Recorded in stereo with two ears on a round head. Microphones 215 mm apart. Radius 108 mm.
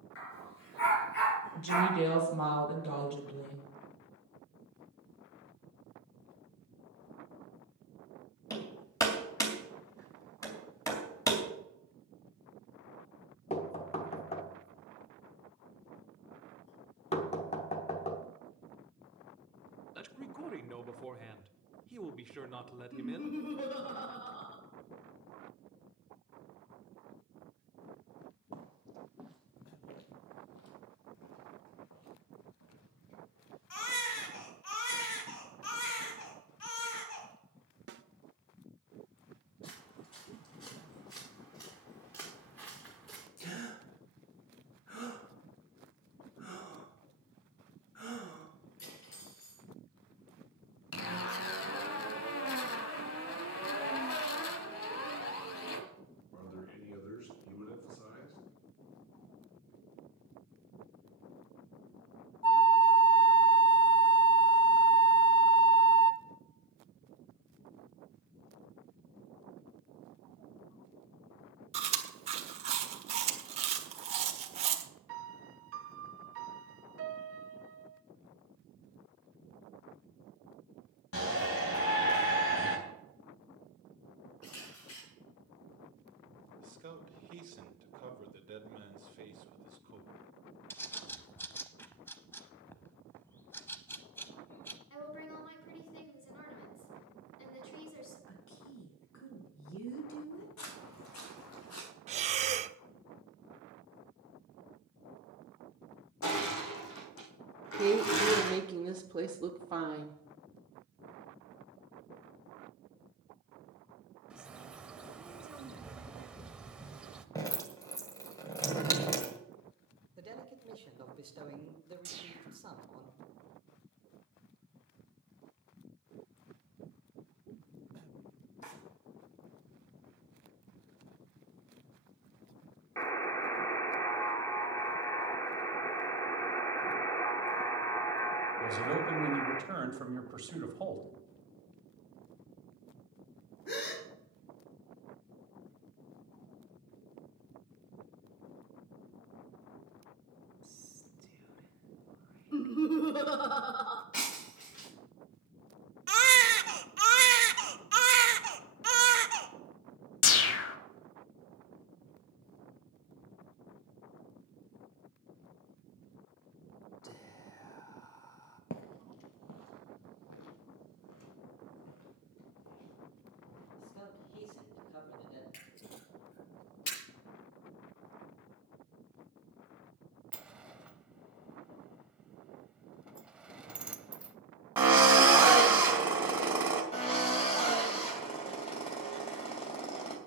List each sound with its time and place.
0.1 s a dog barking: 60° left (ahead or behind), 4 m; by 2.0 s 40° left (ahead or behind), 5 m
1.6 s a woman speaking: 85° left, 7.5 m
8.5 s hammering: 15° left (ahead or behind), 2.5 m
13.5 s knocking: 25° left (ahead or behind), 1.1 m
19.9 s a man speaking: 5° right (ahead or behind), 0.8 m
22.9 s laughter: 35° left (ahead or behind), 3.5 m
28.5 s footsteps: 25° right (ahead or behind), 1.7 m; by 34.2 s 65° left (ahead or behind), 5 m
33.7 s a baby crying: 70° left (ahead or behind), 2.5 m
37.9 s a snare drum: 45° right (ahead or behind), 0.7 m
39.6 s footsteps: 25° left (ahead or behind), 6.5 m; by 43.3 s centre (ahead or behind), 3 m
43.4 s a gasp: 75° left (ahead or behind), 6 m
48.8 s cutlery clinking: 60° left (ahead or behind), 5.5 m
50.9 s a zipper: 60° left (ahead or behind), 1.6 m
56.3 s a man speaking: 70° left (ahead or behind), 6 m
62.4 s a flute: 20° left (ahead or behind), 0.6 m
71.7 s chewing: 25° right (ahead or behind), 1.6 m
75.1 s a piano: 60° right (ahead or behind), 1.1 m
81.1 s a shout: 65° left (ahead or behind), 3.5 m
84.4 s a camera shutter: 70° left (ahead or behind), 6 m
86.6 s a man speaking: 35° right (ahead or behind), 1.9 m
90.7 s a bird: 10° left (ahead or behind), 0.6 m
94.9 s a woman speaking: 60° left (ahead or behind), 4.5 m
98.3 s a woman speaking: 55° left (ahead or behind), 4.5 m
100.6 s footsteps: 80° left, 2.5 m; by 101.9 s 65° left (ahead or behind), 3.5 m
102.1 s breathing: 30° right (ahead or behind), 0.6 m
106.2 s crushing: 60° left (ahead or behind), 5.5 m
107.8 s a woman speaking: 20° right (ahead or behind), 0.9 m
114.3 s a bird: 5° right (ahead or behind), 0.8 m
117.3 s dripping: 15° left (ahead or behind), 1.7 m
120.2 s a man speaking: 20° right (ahead or behind), 1.8 m
122.0 s a whoosh: 25° right (ahead or behind), 1.5 m
128.6 s a drawer: 35° left (ahead or behind), 6 m
133.0 s a buzzer: 15° left (ahead or behind), 1.2 m
138.6 s a man speaking: 15° right (ahead or behind), 2.5 m
143.7 s a gasp: 45° left (ahead or behind), 1.8 m
150.6 s whispering: 45° right (ahead or behind), 2.5 m
152.5 s laughter: 20° left (ahead or behind), 1.1 m
154.1 s breaking glass: 35° left (ahead or behind), 6 m
156.1 s a baby crying: 40° right (ahead or behind), 0.8 m
160.2 s a whoosh: 55° left (ahead or behind), 0.9 m
167.0 s whispering: 15° left (ahead or behind), 1.3 m
168.7 s footsteps: 50° left (ahead or behind), 0.6 m; by 173.7 s 70° left (ahead or behind), 3.5 m
173.8 s a man speaking: 70° left (ahead or behind), 7.5 m
175.5 s a camera shutter: 80° left, 8 m
180.3 s a sliding door: 5° right (ahead or behind), 0.6 m
184.8 s a drill: 10° right (ahead or behind), 3 m
186.9 s a drill: 25° left (ahead or behind), 2.5 m